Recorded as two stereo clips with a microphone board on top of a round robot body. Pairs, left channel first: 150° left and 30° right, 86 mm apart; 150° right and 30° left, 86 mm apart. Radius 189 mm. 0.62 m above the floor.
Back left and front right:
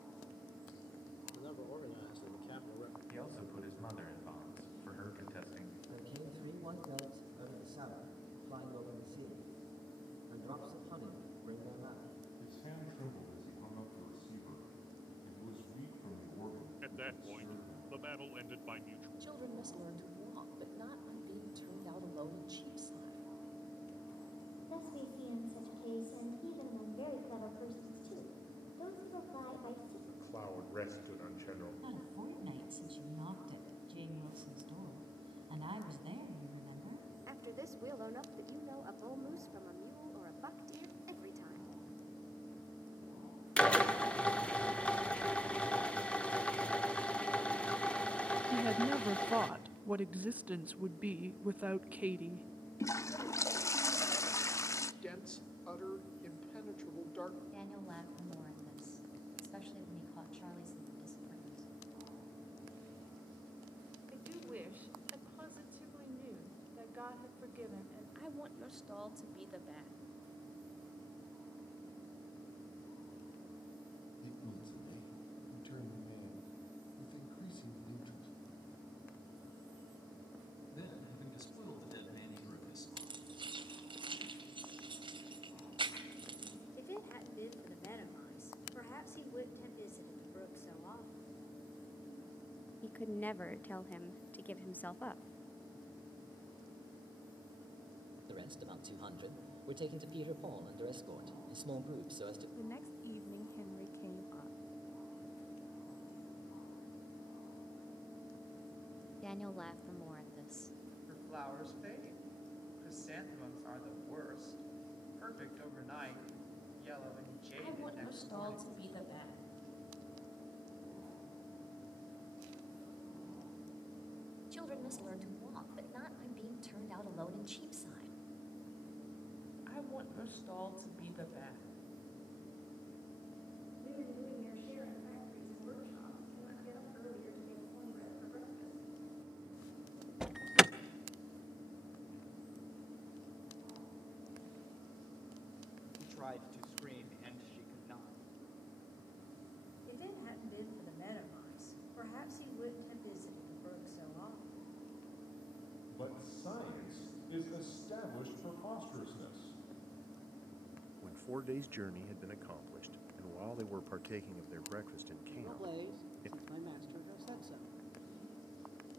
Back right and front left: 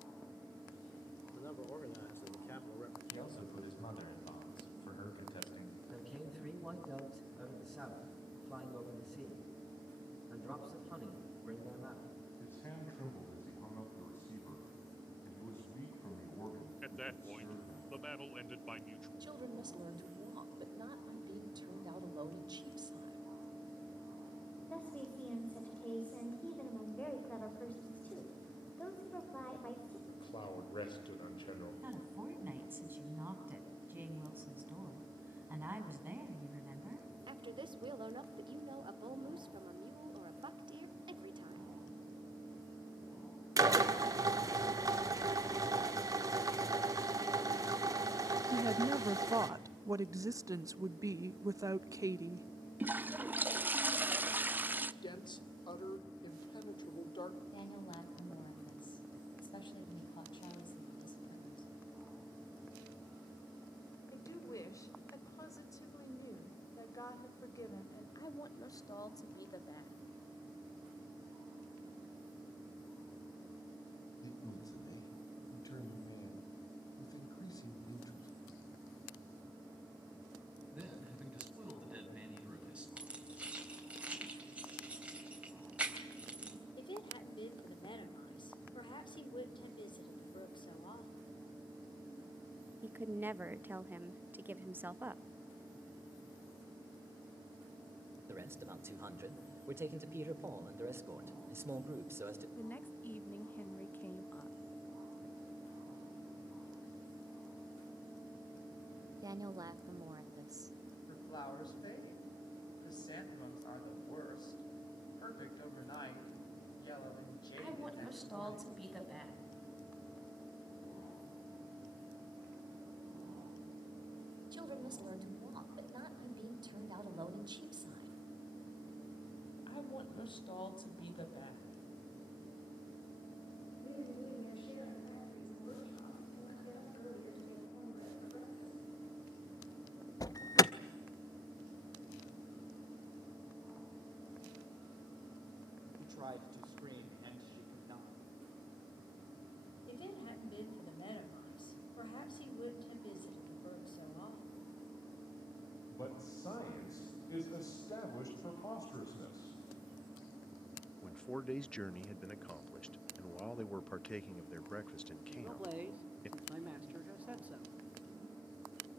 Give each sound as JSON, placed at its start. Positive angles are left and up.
{"t": 1.4, "sound": "a man speaking", "azimuth_deg": 150, "distance_m": 2.0}
{"t": 3.1, "sound": "a man speaking", "azimuth_deg": -140, "distance_m": 6.5}
{"t": 5.9, "sound": "a man speaking", "azimuth_deg": -60, "distance_m": 7.0}
{"t": 12.4, "sound": "a man speaking", "azimuth_deg": 150, "distance_m": 5.5}
{"t": 16.8, "sound": "a man speaking", "azimuth_deg": -75, "distance_m": 1.1}
{"t": 19.2, "sound": "a woman speaking", "azimuth_deg": 5, "distance_m": 3.0}
{"t": 24.7, "sound": "a woman speaking", "azimuth_deg": 140, "distance_m": 4.0}
{"t": 30.1, "sound": "a man speaking", "azimuth_deg": -160, "distance_m": 4.0}
{"t": 31.8, "sound": "a woman speaking", "azimuth_deg": -35, "distance_m": 5.5}
{"t": 37.3, "sound": "a woman speaking", "azimuth_deg": 20, "distance_m": 2.0}
{"t": 43.6, "sound": "a drill", "azimuth_deg": 75, "distance_m": 2.5}
{"t": 48.5, "sound": "a woman speaking", "azimuth_deg": 35, "distance_m": 0.9}
{"t": 52.8, "sound": "a toilet flushing", "azimuth_deg": 100, "distance_m": 1.0}
{"t": 55.0, "sound": "a woman speaking", "azimuth_deg": -130, "distance_m": 3.0}
{"t": 57.5, "sound": "a woman speaking", "azimuth_deg": -130, "distance_m": 4.5}
{"t": 64.1, "sound": "a woman speaking", "azimuth_deg": -100, "distance_m": 3.5}
{"t": 68.2, "sound": "a woman speaking", "azimuth_deg": -115, "distance_m": 2.0}
{"t": 74.2, "sound": "a man speaking", "azimuth_deg": 170, "distance_m": 4.0}
{"t": 80.7, "sound": "a man speaking", "azimuth_deg": 105, "distance_m": 6.0}
{"t": 83.0, "sound": "keys jangling", "azimuth_deg": -45, "distance_m": 3.5}
{"t": 86.8, "sound": "a woman speaking", "azimuth_deg": -150, "distance_m": 3.5}
{"t": 92.8, "sound": "a woman speaking", "azimuth_deg": 85, "distance_m": 0.9}
{"t": 98.3, "sound": "a man speaking", "azimuth_deg": -25, "distance_m": 3.0}
{"t": 102.6, "sound": "a woman speaking", "azimuth_deg": 165, "distance_m": 1.0}
{"t": 109.2, "sound": "a woman speaking", "azimuth_deg": 65, "distance_m": 1.2}
{"t": 111.1, "sound": "a woman speaking", "azimuth_deg": -115, "distance_m": 5.5}
{"t": 117.6, "sound": "a woman speaking", "azimuth_deg": 120, "distance_m": 6.5}
{"t": 124.5, "sound": "a woman speaking", "azimuth_deg": 55, "distance_m": 3.5}
{"t": 129.7, "sound": "a woman speaking", "azimuth_deg": -140, "distance_m": 4.5}
{"t": 133.8, "sound": "a woman speaking", "azimuth_deg": -145, "distance_m": 10.0}
{"t": 140.2, "sound": "an alarm", "azimuth_deg": -115, "distance_m": 0.8}
{"t": 146.0, "sound": "a man speaking", "azimuth_deg": 65, "distance_m": 2.5}
{"t": 149.9, "sound": "a woman speaking", "azimuth_deg": -155, "distance_m": 5.0}
{"t": 155.9, "sound": "a man speaking", "azimuth_deg": 165, "distance_m": 5.0}
{"t": 161.0, "sound": "a man speaking", "azimuth_deg": -75, "distance_m": 0.6}
{"t": 165.3, "sound": "a man speaking", "azimuth_deg": -40, "distance_m": 1.9}